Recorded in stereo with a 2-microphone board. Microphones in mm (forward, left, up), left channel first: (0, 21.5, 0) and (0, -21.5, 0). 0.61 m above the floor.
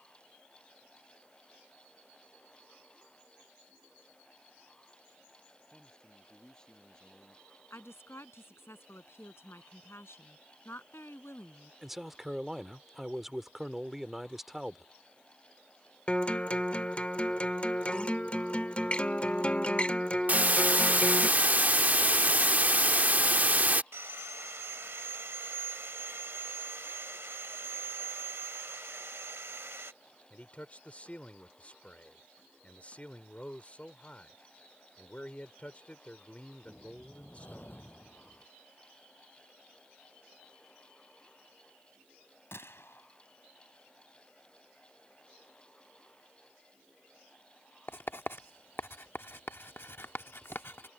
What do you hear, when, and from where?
5.7 s a man speaking: 15° left (ahead or behind)
7.7 s a woman speaking: 75° left (ahead or behind)
11.8 s a man speaking: 5° right (ahead or behind)
16.1 s a guitar: 30° left (ahead or behind)
20.3 s a hiss: 40° right (ahead or behind)
23.9 s sawing: 75° right (ahead or behind)
30.3 s a man speaking: 35° left (ahead or behind)
36.6 s a whoosh: 45° left (ahead or behind)
42.5 s a gunshot: 75° left (ahead or behind)
47.9 s writing: 60° left (ahead or behind)